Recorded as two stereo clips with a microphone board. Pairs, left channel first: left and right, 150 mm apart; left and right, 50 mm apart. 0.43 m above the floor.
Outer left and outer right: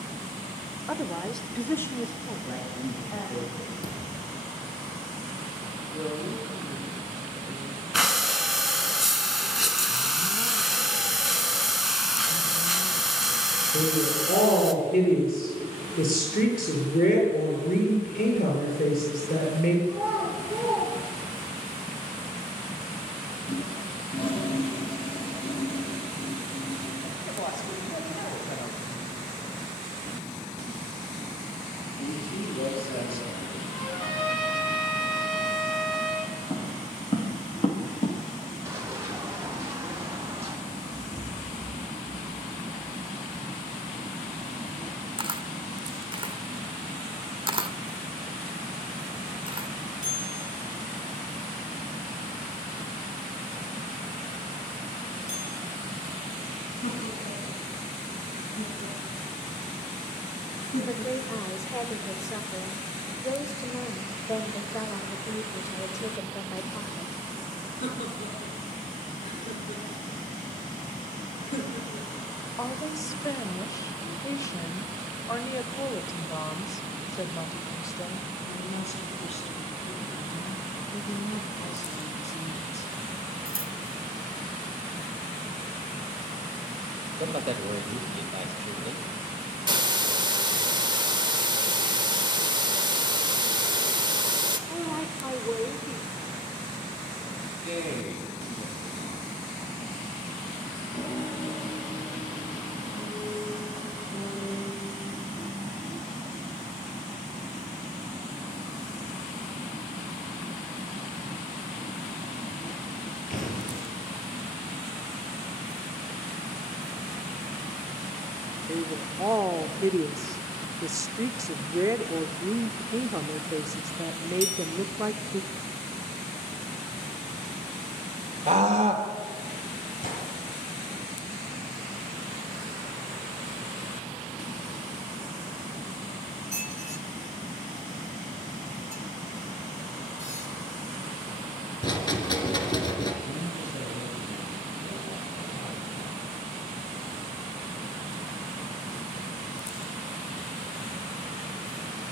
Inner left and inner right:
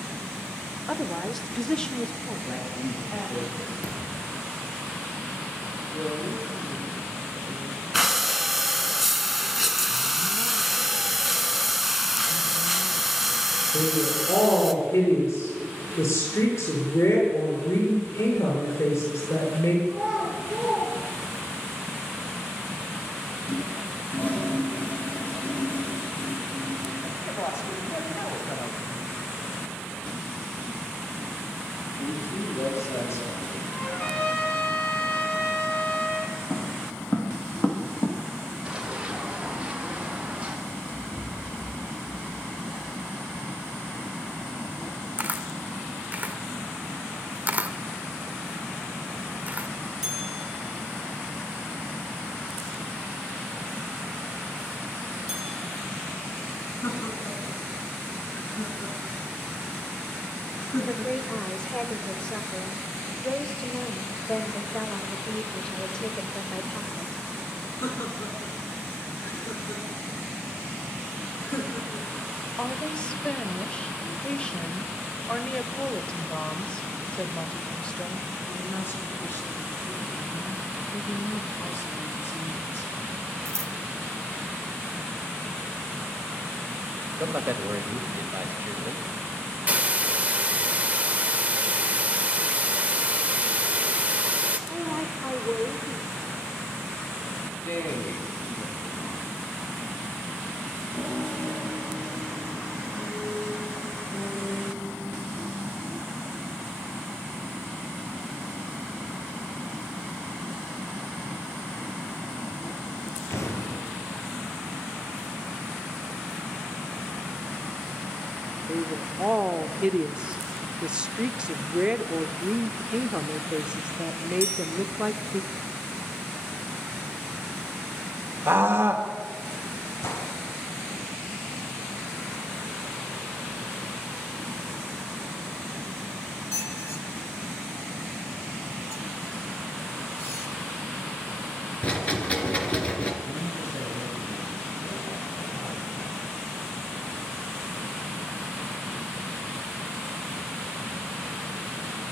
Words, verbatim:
Otherwise, the position is poor. They're all idiots with streaks of red or green paint on their faces that make The great eyes, haggard with suffering, raised to mine, then they fell on the deed which I had taken from my pocket. Are they Spanish, Haitian, or Neapolitan bombs? Said Monte Cristo. Master Cristo, we do not isolate these needs. Don't let that word used to by people. They were all idiots, with streaks of red or green paint on their faces that made them look like people. Ah!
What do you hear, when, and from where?
0.9 s a woman speaking: 5° right (ahead or behind), 1.8 m; by 3.4 s 25° left (ahead or behind), 3 m
2.4 s a man speaking: 10° left (ahead or behind), 5.5 m
3.8 s a thud: 85° left, 6 m
5.9 s a woman speaking: 5° right (ahead or behind), 5.5 m
7.9 s breathing: centre (ahead or behind), 1.6 m
13.7 s a woman speaking: 75° left (ahead or behind), 9.5 m
19.9 s a child speaking: 10° right (ahead or behind), 5 m
23.4 s a toilet flushing: 35° left (ahead or behind), 4.5 m
27.2 s a woman speaking: 60° left (ahead or behind), 2.5 m
32.0 s a man speaking: 75° left (ahead or behind), 7 m
33.7 s a trumpet: 35° left (ahead or behind), 5 m
36.5 s footsteps: 30° left (ahead or behind), 4 m; by 38.2 s 55° left (ahead or behind), 3 m
38.6 s running footsteps: 15° right (ahead or behind), 6.5 m; by 40.6 s 20° right (ahead or behind), 5 m
40.7 s running footsteps: 85° left, 8.5 m; by 45.0 s 70° left (ahead or behind), 10.5 m
45.2 s a camera shutter: 35° right (ahead or behind), 0.9 m
50.0 s a bell: 5° right (ahead or behind), 8 m
56.8 s laughter: 55° left (ahead or behind), 6 m
60.9 s a woman speaking: 20° left (ahead or behind), 1.8 m
67.8 s laughter: 60° left (ahead or behind), 4.5 m
72.6 s a woman speaking: 20° left (ahead or behind), 1.4 m
78.4 s a woman speaking: 45° left (ahead or behind), 5 m
83.5 s scissors: 75° right (ahead or behind), 1.1 m
87.2 s a man speaking: 45° right (ahead or behind), 1.5 m
89.7 s a hiss: 30° right (ahead or behind), 1.6 m
94.7 s a woman speaking: 10° left (ahead or behind), 1.1 m
97.6 s a man speaking: 55° left (ahead or behind), 3 m
100.9 s a piano: 60° left (ahead or behind), 9.5 m
113.3 s an explosion: 65° left (ahead or behind), 2.5 m
118.7 s a woman speaking: 20° right (ahead or behind), 0.7 m
124.4 s a chime: 55° right (ahead or behind), 3 m
128.5 s a scream: 55° right (ahead or behind), 2 m
130.0 s a gunshot: 60° left (ahead or behind), 3 m
136.5 s a squeak: 55° left (ahead or behind), 2.0 m
141.8 s a rattle: 30° left (ahead or behind), 2.5 m
143.2 s a man speaking: 65° left (ahead or behind), 7 m